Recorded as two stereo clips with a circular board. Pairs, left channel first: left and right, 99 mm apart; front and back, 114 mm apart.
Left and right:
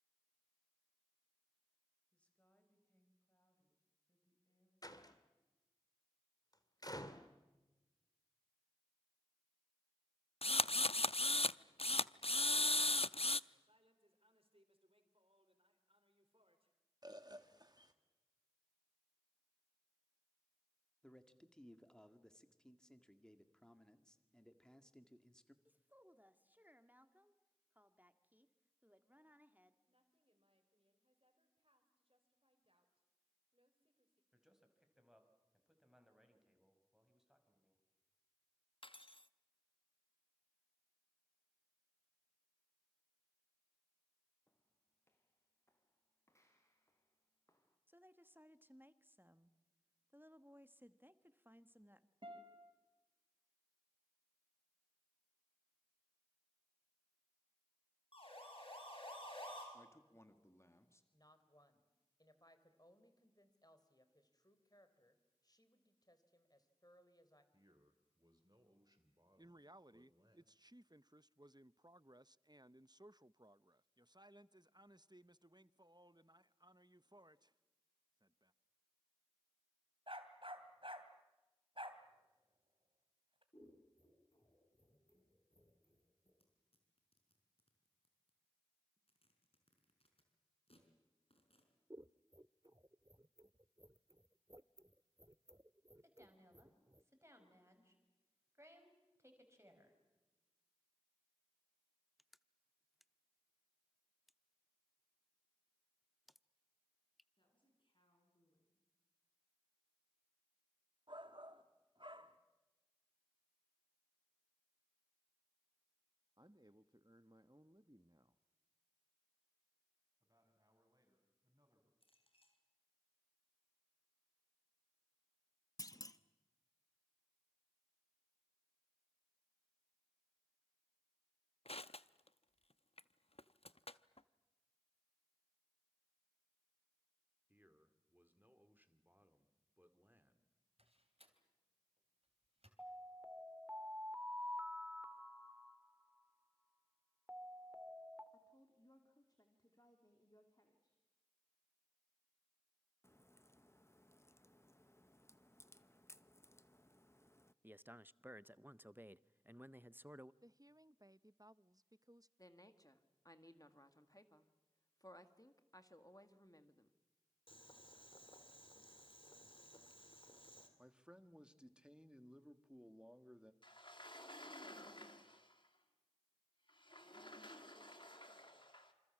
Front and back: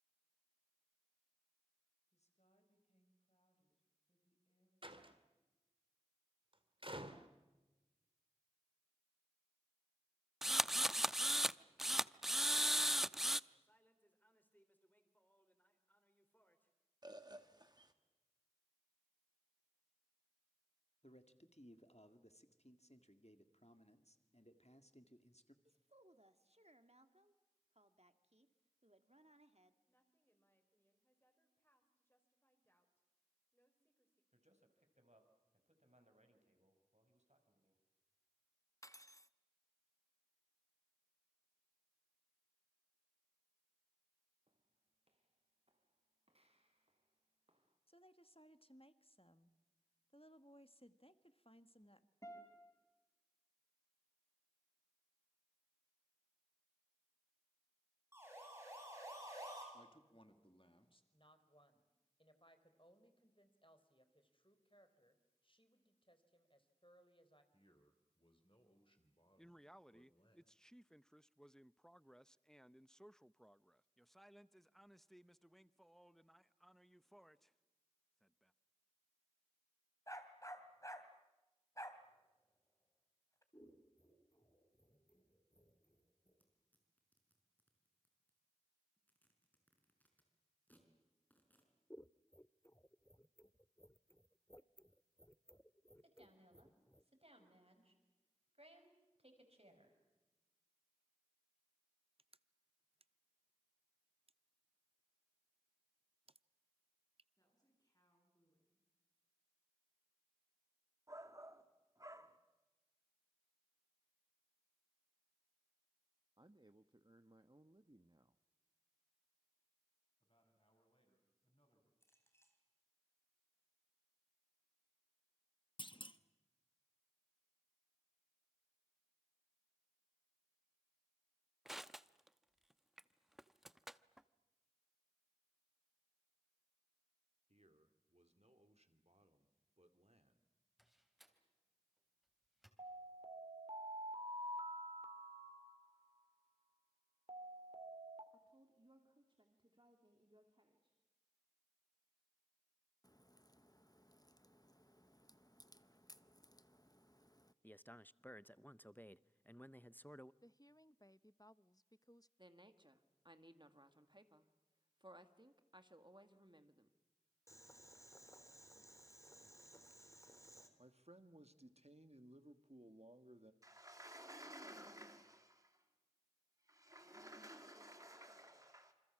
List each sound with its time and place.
2.1 s a woman speaking: 10° left, 4.5 m; by 4.7 s 40° left, 7 m
4.8 s a door slam: 140° left, 2.0 m
10.4 s a drill: 90° left, 0.5 m
13.5 s a man speaking: 75° right, 4 m
17.0 s a bird: 130° right, 1.9 m
21.0 s a man speaking: 5° left, 2 m
25.6 s a woman speaking: 160° right, 1.8 m
29.9 s a woman speaking: 70° right, 4 m
34.3 s a man speaking: 175° right, 4.5 m
38.8 s cutlery clinking: 60° left, 0.7 m
44.5 s footsteps: 155° left, 2 m; by 47.8 s 150° left, 4.5 m
47.9 s a woman speaking: 25° right, 1.4 m
52.2 s a guitar: 60° right, 5 m
58.1 s a siren: 110° left, 8.5 m; by 59.6 s 120° left, 9 m
59.7 s a man speaking: 30° left, 2 m
61.1 s a woman speaking: 40° left, 3.5 m
67.5 s a man speaking: 40° right, 3 m
69.4 s a man speaking: 80° right, 0.5 m
74.0 s a man speaking: 85° right, 0.9 m
80.1 s a dog barking: 65° right, 2.5 m
83.5 s scissors: 50° left, 6.5 m
86.4 s tearing paper: 75° left, 5 m
91.9 s scissors: 60° right, 0.6 m
96.0 s a woman speaking: 155° right, 6 m
102.2 s crushing: straight behind, 0.5 m
107.4 s a woman speaking: 55° left, 9 m
111.1 s a shout: 120° right, 2 m
116.4 s a man speaking: 135° right, 0.9 m
120.2 s a man speaking: 40° right, 6 m
122.0 s a clink: 65° left, 4.5 m
125.8 s a clunk: 40° left, 0.9 m
131.7 s crushing: 90° left, 0.7 m
137.5 s a man speaking: 160° right, 2 m
140.8 s a door slam: 90° right, 3 m
142.8 s an alarm: 165° right, 2.5 m
148.3 s a woman speaking: 135° left, 2.5 m
153.0 s a crack: 35° left, 0.8 m
157.6 s a man speaking: 50° right, 0.6 m
160.4 s a woman speaking: 50° right, 0.6 m
162.4 s a woman speaking: 135° left, 1.7 m
167.5 s boiling: 60° left, 3 m
170.8 s a man speaking: 170° right, 1.5 m
173.6 s a sliding door: 120° left, 2.5 m